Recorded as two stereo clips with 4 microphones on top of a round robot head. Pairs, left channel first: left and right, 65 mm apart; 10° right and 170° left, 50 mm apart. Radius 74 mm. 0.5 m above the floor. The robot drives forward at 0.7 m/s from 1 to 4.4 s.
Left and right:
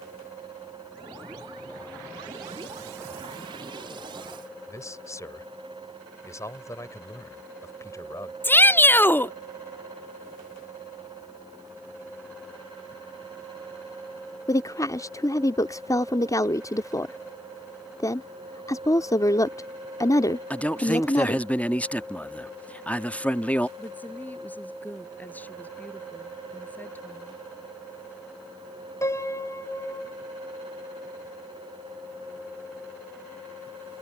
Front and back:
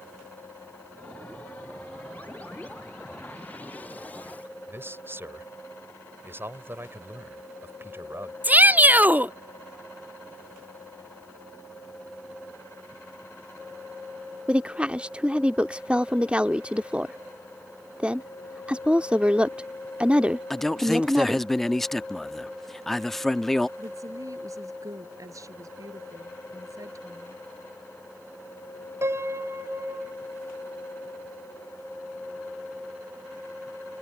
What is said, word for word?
This, sir, is all that I could learn of Peter Rugg. Damn you! With a crash, two heavy books fell from the gallery to the floor. Then, as Bolsover looked, another... I don't think another. there has been any stepmother, either friendly or... But Celie was as good as she was beautiful, and said to me.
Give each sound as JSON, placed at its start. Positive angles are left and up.
{"t": 4.7, "sound": "a man speaking", "azimuth_deg": 130}
{"t": 8.4, "sound": "a shout", "azimuth_deg": 130}
{"t": 14.5, "sound": "a woman speaking", "azimuth_deg": 105}
{"t": 20.5, "sound": "a man speaking", "azimuth_deg": 65}
{"t": 23.8, "sound": "a woman speaking", "azimuth_deg": 155}
{"t": 29.0, "sound": "a piano", "azimuth_deg": 135}